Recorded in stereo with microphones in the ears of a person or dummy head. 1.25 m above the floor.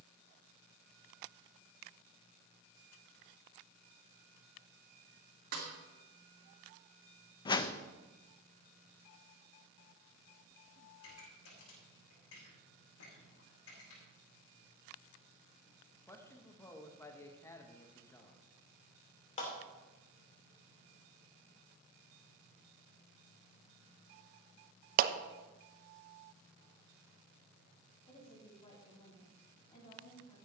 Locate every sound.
5.5 s a snare drum: 55° right (ahead or behind), 2.5 m
7.5 s a whoosh: 30° left (ahead or behind), 0.6 m
11.0 s a pop: 85° left, 5 m
16.1 s a man speaking: 15° left (ahead or behind), 1.5 m
19.4 s a clap: 45° left (ahead or behind), 2.5 m
25.0 s a clap: 50° right (ahead or behind), 0.7 m
28.1 s a woman speaking: 35° left (ahead or behind), 3.5 m